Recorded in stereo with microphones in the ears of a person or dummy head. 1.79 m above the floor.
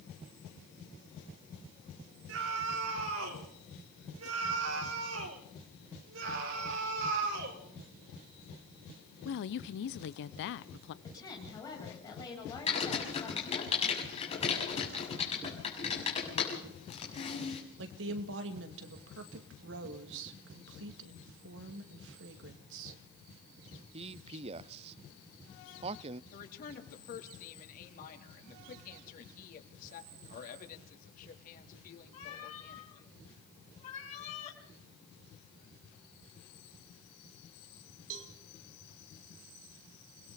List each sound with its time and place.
2.3 s a scream: 70° right (ahead or behind), 4.5 m
9.2 s a woman speaking: 65° left (ahead or behind), 0.9 m
11.0 s a woman speaking: 25° left (ahead or behind), 10 m
12.7 s typing on a keyboard: 40° left (ahead or behind), 6 m
17.8 s a woman speaking: 75° right (ahead or behind), 2.5 m
23.9 s a man speaking: 35° right (ahead or behind), 0.6 m
26.3 s a woman speaking: 45° left (ahead or behind), 4 m
32.1 s a cat meowing: 35° left (ahead or behind), 4.5 m
38.1 s a cowbell: 70° right (ahead or behind), 3.5 m